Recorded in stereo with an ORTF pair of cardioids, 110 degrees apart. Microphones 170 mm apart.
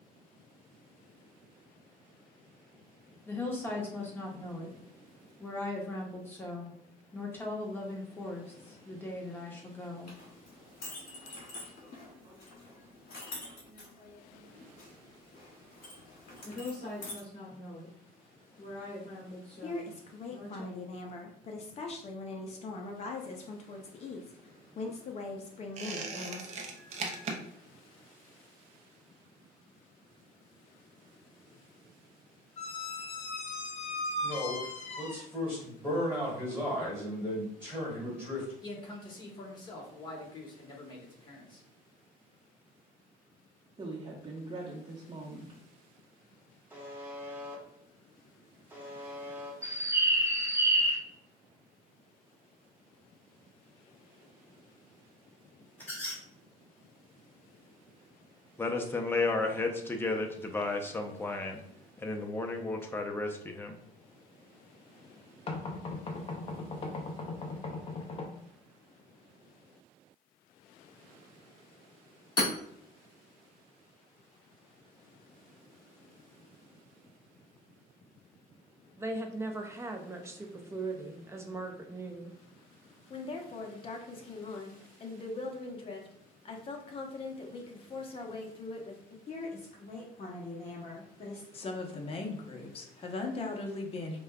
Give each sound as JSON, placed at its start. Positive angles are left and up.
{"t": 3.3, "sound": "a woman speaking", "azimuth_deg": 15, "distance_m": 1.0}
{"t": 10.1, "sound": "a clink", "azimuth_deg": 60, "distance_m": 1.7}
{"t": 16.4, "sound": "a woman speaking", "azimuth_deg": 40, "distance_m": 1.5}
{"t": 19.6, "sound": "a woman speaking", "azimuth_deg": 40, "distance_m": 0.5}
{"t": 25.8, "sound": "a squeak", "azimuth_deg": -45, "distance_m": 0.7}
{"t": 32.6, "sound": "a squeak", "azimuth_deg": 45, "distance_m": 0.8}
{"t": 34.2, "sound": "a man speaking", "azimuth_deg": 5, "distance_m": 1.8}
{"t": 38.6, "sound": "a man speaking", "azimuth_deg": 25, "distance_m": 1.2}
{"t": 43.8, "sound": "a woman speaking", "azimuth_deg": -25, "distance_m": 0.9}
{"t": 46.7, "sound": "a buzzer", "azimuth_deg": -10, "distance_m": 1.2}
{"t": 49.6, "sound": "a bird", "azimuth_deg": -15, "distance_m": 0.6}
{"t": 55.8, "sound": "a squeak", "azimuth_deg": 10, "distance_m": 1.8}
{"t": 58.6, "sound": "a man speaking", "azimuth_deg": 15, "distance_m": 0.5}
{"t": 65.5, "sound": "knocking", "azimuth_deg": 35, "distance_m": 0.6}
{"t": 72.4, "sound": "hammering", "azimuth_deg": 25, "distance_m": 1.5}
{"t": 79.0, "sound": "a woman speaking", "azimuth_deg": -15, "distance_m": 0.6}
{"t": 83.1, "sound": "a woman speaking", "azimuth_deg": 35, "distance_m": 0.8}
{"t": 89.3, "sound": "a woman speaking", "azimuth_deg": 40, "distance_m": 0.9}
{"t": 91.5, "sound": "a woman speaking", "azimuth_deg": 35, "distance_m": 0.8}